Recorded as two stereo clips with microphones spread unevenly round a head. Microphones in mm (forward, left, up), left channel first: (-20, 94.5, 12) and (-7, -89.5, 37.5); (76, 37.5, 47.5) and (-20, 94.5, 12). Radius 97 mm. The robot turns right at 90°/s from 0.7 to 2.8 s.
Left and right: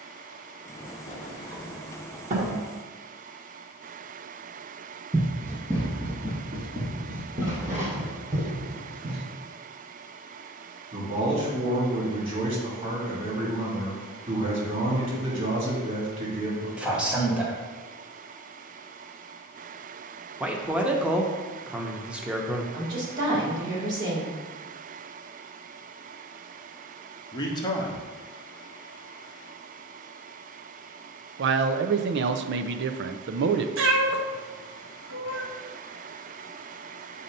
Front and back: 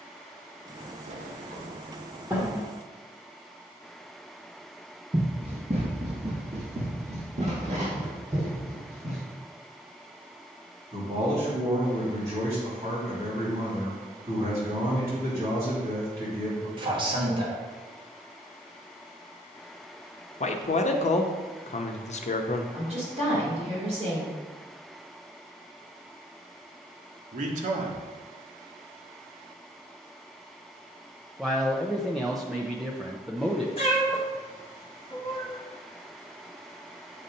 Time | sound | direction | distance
1.1 | a sliding door | 135° left | 1.0 m
5.1 | running footsteps | 145° right | 1.3 m
10.9 | a man speaking | 150° right | 2.5 m
16.8 | a man speaking | 175° right | 1.4 m
20.4 | a man speaking | straight ahead | 0.8 m
22.7 | a woman speaking | 155° right | 2.5 m
27.3 | a man speaking | 165° left | 1.2 m
31.4 | a man speaking | 120° right | 0.5 m
33.8 | a cat meowing | 75° right | 0.7 m